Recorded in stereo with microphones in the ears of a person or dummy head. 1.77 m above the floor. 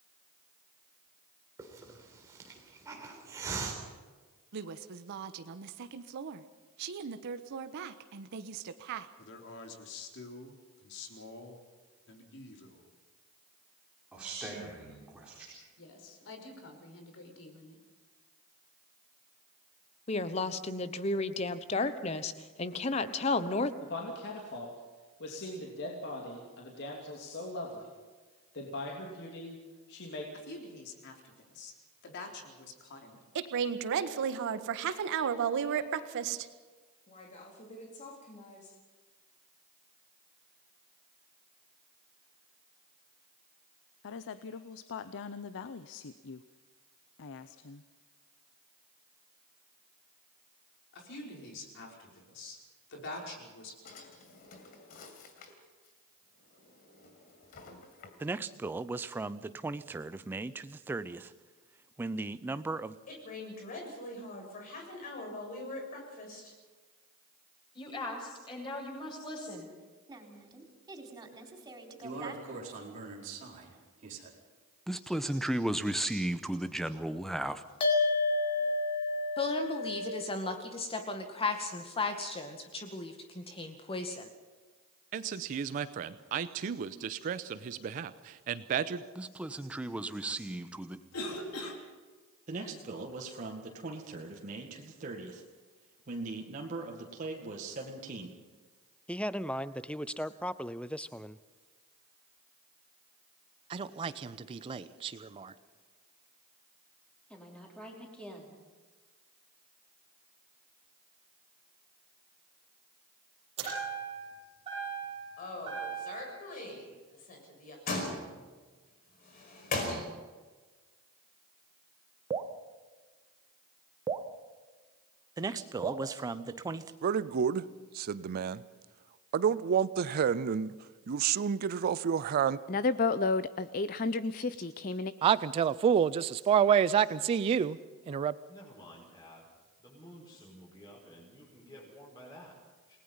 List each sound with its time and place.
1.6 s a hiss: 20° right (ahead or behind), 3.5 m
4.5 s a woman speaking: 60° right (ahead or behind), 1.1 m
9.2 s a man speaking: 65° left (ahead or behind), 3.5 m
14.1 s a man speaking: 10° right (ahead or behind), 4.5 m
15.8 s a woman speaking: 75° left (ahead or behind), 5 m
20.1 s a woman speaking: 35° left (ahead or behind), 1.2 m
23.8 s a man speaking: 65° left (ahead or behind), 3 m
30.3 s a woman speaking: 60° left (ahead or behind), 4 m
33.4 s a woman speaking: 70° right (ahead or behind), 1.6 m
37.1 s a woman speaking: 40° left (ahead or behind), 4 m
44.0 s a woman speaking: 60° left (ahead or behind), 0.8 m
50.9 s a woman speaking: 65° left (ahead or behind), 6 m
53.9 s a drawer: 45° left (ahead or behind), 2.5 m
58.2 s a man speaking: 10° right (ahead or behind), 0.7 m
63.1 s a woman speaking: 45° left (ahead or behind), 7 m
67.8 s a woman speaking: 25° left (ahead or behind), 7.5 m
70.1 s a woman speaking: 20° right (ahead or behind), 4 m
72.0 s a man speaking: 40° right (ahead or behind), 5 m
74.9 s a man speaking: centre (ahead or behind), 0.9 m
77.8 s a bell: 30° left (ahead or behind), 2.5 m
79.4 s a woman speaking: 30° left (ahead or behind), 2 m
85.1 s a man speaking: 45° right (ahead or behind), 0.9 m
89.2 s a man speaking: 5° right (ahead or behind), 1.2 m
91.1 s a cough: 85° left, 4 m
92.5 s a man speaking: 45° right (ahead or behind), 2 m
99.1 s a man speaking: 5° left (ahead or behind), 0.6 m
103.7 s a man speaking: 30° right (ahead or behind), 1.0 m
107.3 s a woman speaking: 5° left (ahead or behind), 3.5 m
113.6 s a chime: 35° right (ahead or behind), 9.5 m
115.4 s a woman speaking: 45° left (ahead or behind), 7 m
117.9 s a door slam: 45° left (ahead or behind), 5 m
122.3 s dripping: 25° right (ahead or behind), 1.0 m
125.4 s a man speaking: 20° right (ahead or behind), 1.0 m
127.0 s a man speaking: 55° right (ahead or behind), 0.7 m
132.7 s a woman speaking: 25° left (ahead or behind), 0.6 m
135.2 s a man speaking: 30° right (ahead or behind), 0.6 m
138.5 s a man speaking: 20° left (ahead or behind), 5.5 m